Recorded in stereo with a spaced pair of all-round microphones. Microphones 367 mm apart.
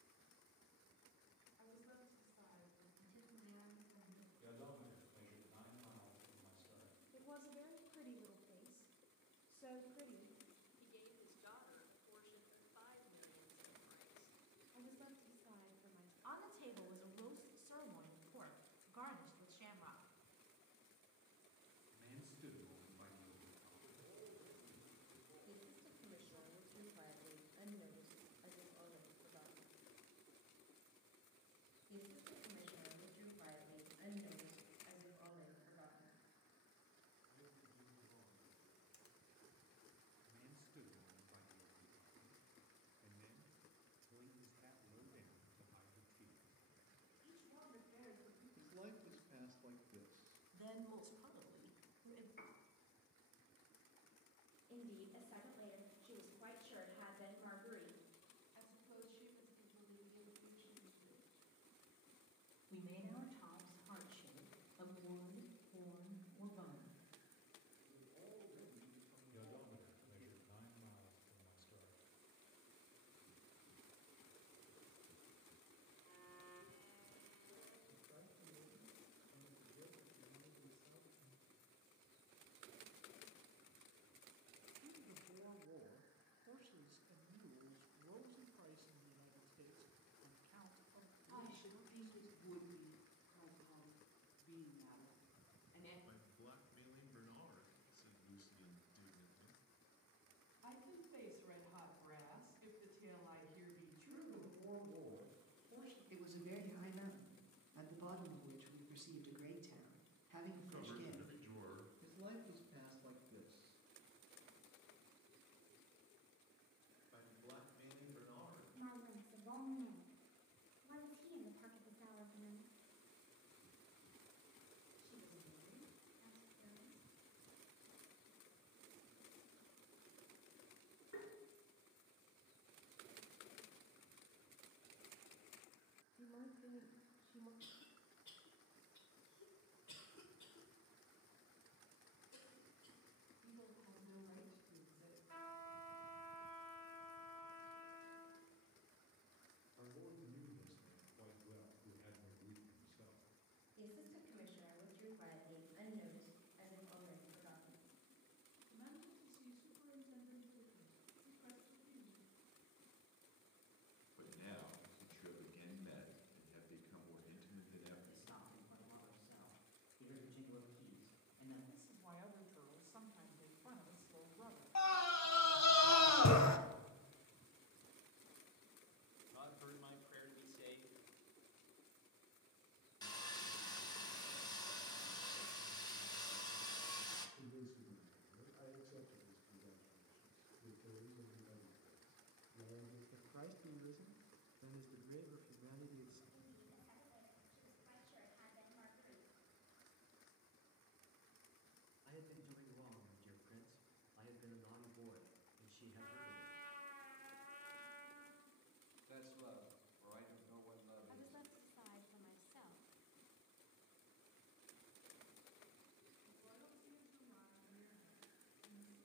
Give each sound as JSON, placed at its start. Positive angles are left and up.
{"t": 1.6, "sound": "a woman speaking", "side_deg": 45, "distance_m": 1.3}
{"t": 3.0, "sound": "a woman speaking", "side_deg": -70, "distance_m": 1.8}
{"t": 4.4, "sound": "a man speaking", "side_deg": -10, "distance_m": 3.0}
{"t": 7.1, "sound": "a woman speaking", "side_deg": 5, "distance_m": 0.8}
{"t": 10.8, "sound": "a woman speaking", "side_deg": 55, "distance_m": 0.6}
{"t": 14.7, "sound": "a woman speaking", "side_deg": -20, "distance_m": 0.8}
{"t": 16.2, "sound": "a woman speaking", "side_deg": -60, "distance_m": 0.9}
{"t": 21.9, "sound": "a man speaking", "side_deg": -30, "distance_m": 1.2}
{"t": 23.7, "sound": "a man speaking", "side_deg": -45, "distance_m": 1.2}
{"t": 25.5, "sound": "a woman speaking", "side_deg": -15, "distance_m": 0.8}
{"t": 31.9, "sound": "a woman speaking", "side_deg": -35, "distance_m": 1.2}
{"t": 37.3, "sound": "a man speaking", "side_deg": -75, "distance_m": 2.0}
{"t": 38.9, "sound": "a finger snap", "side_deg": 40, "distance_m": 0.6}
{"t": 40.3, "sound": "a man speaking", "side_deg": -25, "distance_m": 0.6}
{"t": 47.2, "sound": "a woman speaking", "side_deg": -30, "distance_m": 3.0}
{"t": 48.6, "sound": "a man speaking", "side_deg": -20, "distance_m": 0.8}
{"t": 50.5, "sound": "a woman speaking", "side_deg": -80, "distance_m": 0.7}
{"t": 52.4, "sound": "a piano", "side_deg": 30, "distance_m": 0.7}
{"t": 54.7, "sound": "a woman speaking", "side_deg": -20, "distance_m": 2.5}
{"t": 58.5, "sound": "a woman speaking", "side_deg": -75, "distance_m": 1.5}
{"t": 62.7, "sound": "a woman speaking", "side_deg": 15, "distance_m": 1.5}
{"t": 67.8, "sound": "a man speaking", "side_deg": -40, "distance_m": 2.0}
{"t": 69.3, "sound": "a man speaking", "side_deg": 25, "distance_m": 0.7}
{"t": 76.0, "sound": "a violin", "side_deg": -45, "distance_m": 0.9}
{"t": 77.9, "sound": "a man speaking", "side_deg": -30, "distance_m": 1.9}
{"t": 84.8, "sound": "a man speaking", "side_deg": -50, "distance_m": 0.6}
{"t": 91.3, "sound": "a woman speaking", "side_deg": 35, "distance_m": 0.8}
{"t": 96.1, "sound": "a man speaking", "side_deg": 45, "distance_m": 0.6}
{"t": 100.6, "sound": "a woman speaking", "side_deg": -70, "distance_m": 1.7}
{"t": 104.1, "sound": "a man speaking", "side_deg": -45, "distance_m": 2.0}
{"t": 106.1, "sound": "a man speaking", "side_deg": -65, "distance_m": 1.0}
{"t": 110.5, "sound": "a man speaking", "side_deg": -40, "distance_m": 1.1}
{"t": 112.0, "sound": "a man speaking", "side_deg": -30, "distance_m": 1.6}
{"t": 117.1, "sound": "a man speaking", "side_deg": -50, "distance_m": 3.5}
{"t": 118.8, "sound": "a woman speaking", "side_deg": -30, "distance_m": 1.3}
{"t": 125.0, "sound": "a woman speaking", "side_deg": -30, "distance_m": 2.0}
{"t": 131.1, "sound": "tapping", "side_deg": -50, "distance_m": 2.5}
{"t": 136.2, "sound": "a woman speaking", "side_deg": -5, "distance_m": 0.6}
{"t": 137.6, "sound": "a cough", "side_deg": 55, "distance_m": 0.8}
{"t": 143.4, "sound": "a woman speaking", "side_deg": -80, "distance_m": 1.4}
{"t": 145.3, "sound": "a trumpet", "side_deg": -50, "distance_m": 3.5}
{"t": 149.8, "sound": "a man speaking", "side_deg": -45, "distance_m": 2.5}
{"t": 153.8, "sound": "a woman speaking", "side_deg": -65, "distance_m": 3.0}
{"t": 158.7, "sound": "a woman speaking", "side_deg": -60, "distance_m": 1.6}
{"t": 164.2, "sound": "a man speaking", "side_deg": 55, "distance_m": 1.0}
{"t": 168.1, "sound": "a man speaking", "side_deg": 35, "distance_m": 1.1}
{"t": 171.7, "sound": "a woman speaking", "side_deg": -5, "distance_m": 1.1}
{"t": 174.8, "sound": "a scream", "side_deg": 50, "distance_m": 0.6}
{"t": 179.3, "sound": "a man speaking", "side_deg": 75, "distance_m": 0.6}
{"t": 183.0, "sound": "sawing", "side_deg": 10, "distance_m": 0.6}
{"t": 187.4, "sound": "a man speaking", "side_deg": -35, "distance_m": 3.0}
{"t": 193.1, "sound": "a man speaking", "side_deg": -55, "distance_m": 0.5}
{"t": 196.3, "sound": "a woman speaking", "side_deg": -20, "distance_m": 3.0}
{"t": 202.1, "sound": "a man speaking", "side_deg": -40, "distance_m": 1.1}
{"t": 206.0, "sound": "a trumpet", "side_deg": -25, "distance_m": 0.5}
{"t": 209.1, "sound": "a man speaking", "side_deg": -65, "distance_m": 0.9}
{"t": 211.1, "sound": "a woman speaking", "side_deg": 85, "distance_m": 0.5}
{"t": 216.2, "sound": "a woman speaking", "side_deg": -10, "distance_m": 3.5}